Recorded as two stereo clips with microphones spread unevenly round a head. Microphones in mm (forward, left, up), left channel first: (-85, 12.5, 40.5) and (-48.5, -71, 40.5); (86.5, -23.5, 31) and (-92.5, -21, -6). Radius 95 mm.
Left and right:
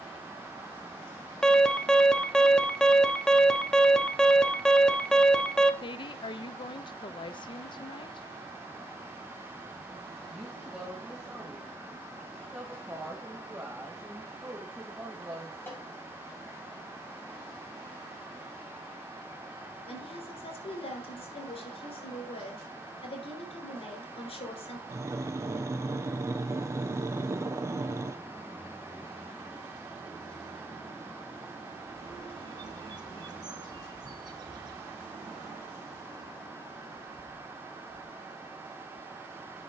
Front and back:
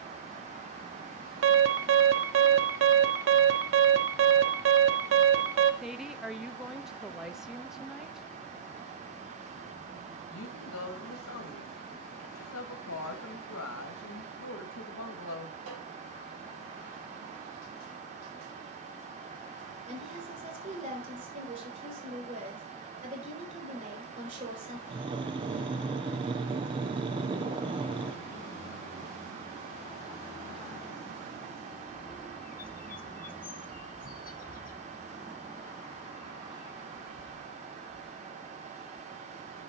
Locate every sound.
1.4 s an alarm: 165° right, 0.9 m
5.8 s a woman speaking: 100° left, 0.6 m
10.3 s a woman speaking: 10° left, 1.2 m
15.7 s a snare drum: straight behind, 5 m
19.9 s a woman speaking: 125° left, 4 m
24.9 s breathing: 110° right, 0.6 m
31.9 s a bird: 40° right, 0.9 m